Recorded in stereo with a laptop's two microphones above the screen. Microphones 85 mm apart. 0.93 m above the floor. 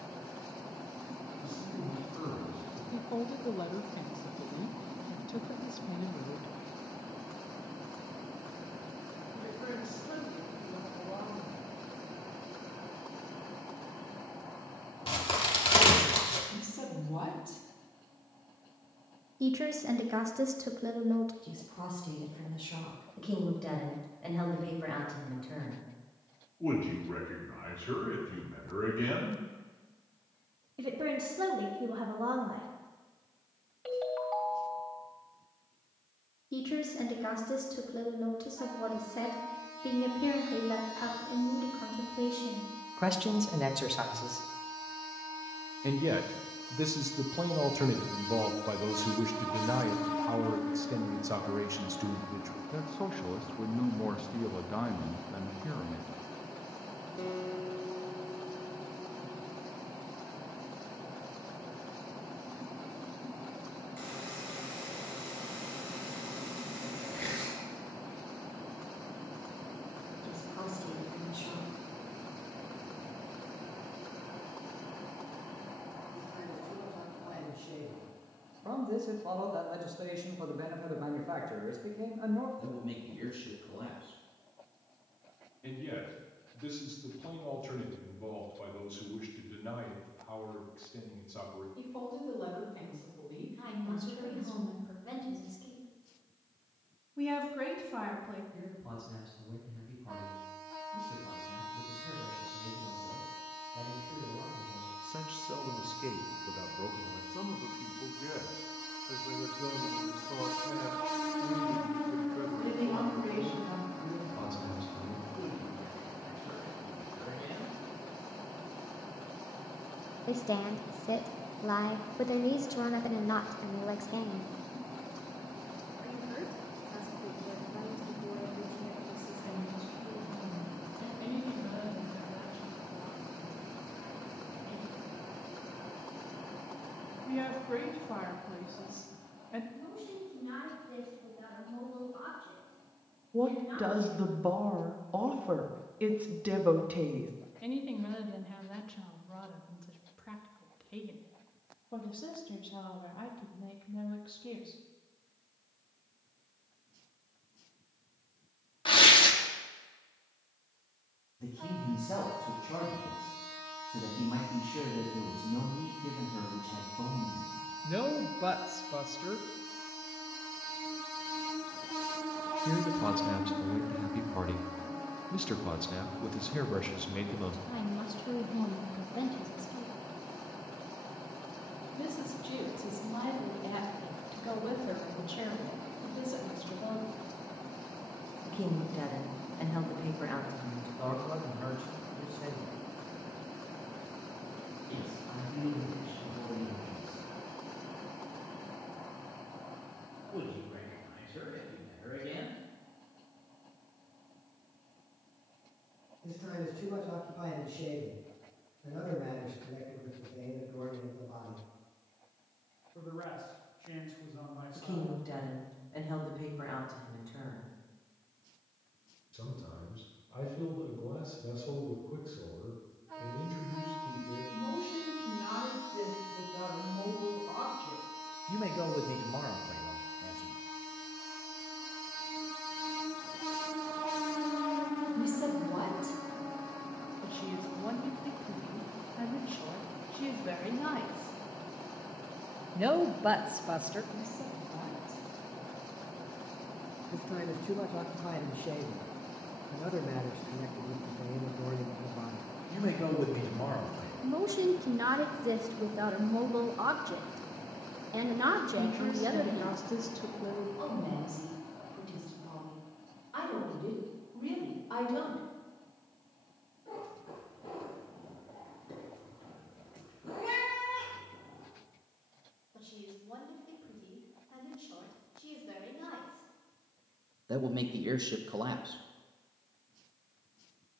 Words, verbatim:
He folded the letter pensively and took up his pen and wrote, "My friend Slim left alone." You said what? Beatrice and Augustus took little note. He was prostrated from the shock. The king looked at him and held the paper out to him in turn. Would you recognize her if you met her again? If it burns slowly, he will have a long life. Beatrice and Augustus took little notice of what he said, being apparently left up in moody contemplation. Questions and exercises. And yet, this is the plain alternative involved by those who wish to deny it the power of extending its operations to individuals. That socialists would no more steal a diamond than a pyramid. He was prostrated from the shock. This time the two o'clock quiet is shaving. From this it followed that legislation for the benefit of manufacturers became a norm that will make the airship collapse. And yet, this is the plain alternative involved by those who wish to deny it the power of extending its operation. He folded the letter pensively. I must hurry home and prevent his escape. We have great fireplace. Here are the Podsnaps to wit and happy party. Mister Podsnap, with his hairbrushes making himself, letting through a rocking horse. Such seldom escape without broken legs. Some of the people guessed, as they had done when they saw a cat leaving the Confederate flag. Podsnaps to wit. Would you recognize her if you met her again? They stand, sit, lie, with their knees drawn up in a knot and their legs hanging. Are you hurt? Asked Bigfoot, running to the boy and reaching out kisses. I must hurry home. And anything other than Appalachian water will take forever. Anything. We have great fireplaces. And motion cannot exist without a mobile object. What does the bar offer its devotees? Anything rather than have that child brought up in such practical paganism. For the sisters, however, I could make no excuse. The king himself took charge of this, so that he might be sure that there was no meat given her which had bones in it. No buts, Buster. Here the Podsnaps await the happy party. Mister Podsnap, with his hairbrushes, made the most. I must hurry home and prevent his escape. Missus Jutes is mightily active to go with her in the chariot to visit Mister Logan. The king looked at him and held the paper out to him. Thorwald Merchant, you sent me. Yes, I deal in pitch the holy images. Would you recognize her if you met her again? This time is too much occupied in shaving and other matters connected with the vain adornment of the body. For the rest, chance was on my side. The king looked at him and held the paper out to him in turn. Sometimes I filled a glass vessel with quicksilver and introduced the air. Motion cannot exist without a mobile object. You may go with me tomorrow, Plato answered. You said what? That she is wonderfully pretty, and in short, she is very nice. No buts, Buster. You said what? This time is too much occupied in shaving and other matters connected with the vain adorning of the body. You may go with me tomorrow, Plato. Motion cannot exist without a mobile object. And an object, on the other hand. Augustus took little. Oh, Mamsie, protested Polly. I don't need it. Really, I don't. But she is wonderfully pretty, and in short, she is very nice. That will make the airship collapse.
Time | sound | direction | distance
1.4 | a man speaking | 55° left (ahead or behind) | 4 m
2.9 | a woman speaking | 55° left (ahead or behind) | 0.5 m
9.3 | a woman speaking | 60° left (ahead or behind) | 2.0 m
15.1 | a crack | 85° left | 1.3 m
16.5 | a woman speaking | 75° left (ahead or behind) | 2.5 m
19.4 | a woman speaking | 35° right (ahead or behind) | 0.8 m
21.4 | a woman speaking | 70° left (ahead or behind) | 3 m
23.2 | a woman speaking | 5° left (ahead or behind) | 1.9 m
26.6 | a man speaking | 25° left (ahead or behind) | 2 m
30.8 | a woman speaking | 65° right (ahead or behind) | 0.8 m
33.9 | a ringtone | 5° left (ahead or behind) | 2 m
36.5 | a woman speaking | 50° left (ahead or behind) | 2.0 m
43.0 | a man speaking | 5° right (ahead or behind) | 0.9 m
45.8 | a man speaking | 40° right (ahead or behind) | 0.6 m
52.7 | a man speaking | 10° left (ahead or behind) | 0.6 m
57.2 | a guitar | 65° left (ahead or behind) | 0.6 m
64.0 | a buzzer | 25° left (ahead or behind) | 3 m
70.2 | a woman speaking | 30° left (ahead or behind) | 3 m
76.1 | a man speaking | 30° left (ahead or behind) | 3.5 m
78.7 | a man speaking | 50° right (ahead or behind) | 1.3 m
82.6 | a man speaking | 80° left | 4.5 m
85.6 | a man speaking | 25° left (ahead or behind) | 2.0 m
91.8 | a woman speaking | 55° left (ahead or behind) | 4 m
93.6 | a woman speaking | 45° left (ahead or behind) | 3 m
97.2 | a woman speaking | centre (ahead or behind) | 2 m
98.5 | a man speaking | 5° left (ahead or behind) | 1.9 m
105.0 | a man speaking | 15° right (ahead or behind) | 0.8 m
107.3 | a man speaking | 35° left (ahead or behind) | 1.0 m
112.6 | a woman speaking | 75° left (ahead or behind) | 3.5 m
114.0 | a man speaking | 60° left (ahead or behind) | 2 m
115.3 | a man speaking | 65° left (ahead or behind) | 3 m
120.3 | a woman speaking | 40° left (ahead or behind) | 0.6 m
126.0 | a woman speaking | 25° left (ahead or behind) | 2 m
129.3 | a woman speaking | 70° left (ahead or behind) | 4 m
131.2 | a woman speaking | 35° left (ahead or behind) | 2 m
137.2 | a woman speaking | 20° left (ahead or behind) | 0.9 m
139.7 | a woman speaking | 50° left (ahead or behind) | 4 m
143.3 | a woman speaking | 20° right (ahead or behind) | 1.1 m
147.6 | a woman speaking | 10° left (ahead or behind) | 1.3 m
151.9 | a woman speaking | 70° left (ahead or behind) | 1.1 m
158.8 | tearing paper | 75° left (ahead or behind) | 0.7 m
161.4 | a man speaking | 50° left (ahead or behind) | 1.0 m
167.8 | a woman speaking | centre (ahead or behind) | 0.6 m
172.7 | a man speaking | 10° left (ahead or behind) | 0.8 m
177.7 | a woman speaking | 55° left (ahead or behind) | 0.9 m
181.9 | a woman speaking | 70° left (ahead or behind) | 1.4 m
188.5 | a woman speaking | 20° left (ahead or behind) | 1.4 m
191.0 | a man speaking | centre (ahead or behind) | 1.7 m
194.8 | a man speaking | 70° left (ahead or behind) | 2.5 m
200.3 | a man speaking | 30° left (ahead or behind) | 2 m
206.2 | a man speaking | 45° left (ahead or behind) | 4 m
212.9 | a man speaking | 70° left (ahead or behind) | 3 m
214.8 | a woman speaking | 45° left (ahead or behind) | 2 m
219.3 | a man speaking | 80° left | 3.5 m
224.5 | a woman speaking | 85° left | 3.5 m
228.5 | a man speaking | 35° left (ahead or behind) | 0.8 m
235.2 | a woman speaking | 60° left (ahead or behind) | 1.9 m
237.2 | a woman speaking | 20° left (ahead or behind) | 1.5 m
242.8 | a woman speaking | 15° right (ahead or behind) | 0.6 m
244.1 | a woman speaking | 10° left (ahead or behind) | 0.9 m
247.1 | a man speaking | 20° left (ahead or behind) | 0.5 m
252.7 | a man speaking | 45° left (ahead or behind) | 1.7 m
254.2 | a woman speaking | 45° right (ahead or behind) | 0.6 m
258.8 | a woman speaking | 40° left (ahead or behind) | 1.0 m
260.8 | a woman speaking | 60° left (ahead or behind) | 3 m
266.9 | a cat meowing | 65° left (ahead or behind) | 3.5 m
272.7 | a woman speaking | 75° left (ahead or behind) | 3 m
277.5 | a man speaking | 55° right (ahead or behind) | 0.7 m